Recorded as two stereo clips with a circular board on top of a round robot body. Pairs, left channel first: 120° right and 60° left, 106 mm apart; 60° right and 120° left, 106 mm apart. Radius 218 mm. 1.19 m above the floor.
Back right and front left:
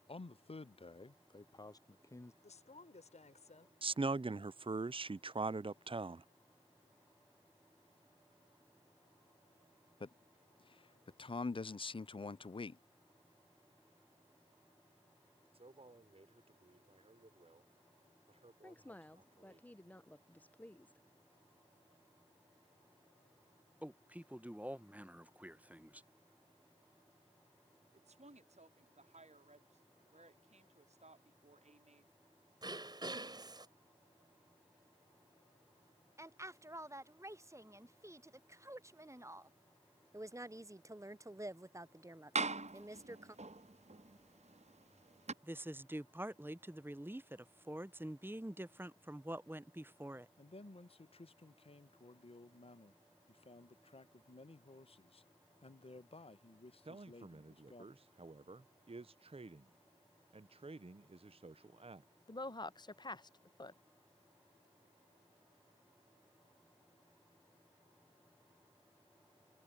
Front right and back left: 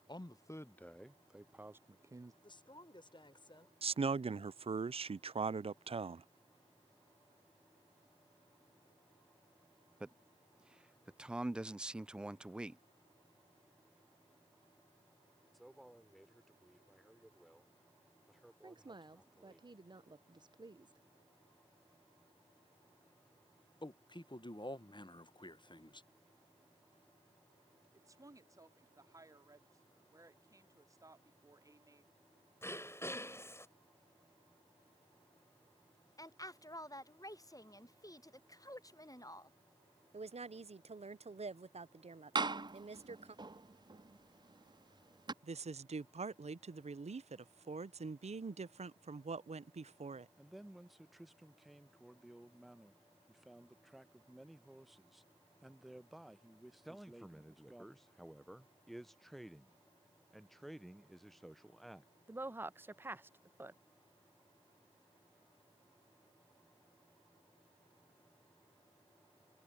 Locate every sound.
0.1 s a man speaking: 100° right; by 2.3 s 175° left
2.4 s a woman speaking: 105° right
3.8 s a man speaking: 95° left
10.0 s a man speaking: 160° right
15.5 s a man speaking: 30° left
18.6 s a woman speaking: 165° left
23.8 s a man speaking: 15° right
27.9 s a woman speaking: 60° left
32.6 s throat clearing: 5° left
36.2 s a woman speaking: 5° right
40.1 s a woman speaking: 120° left
42.4 s a door slam: 70° left
45.4 s a woman speaking: 130° left
50.4 s a man speaking: 150° right
56.9 s a man speaking: 30° left
62.3 s a woman speaking: 170° right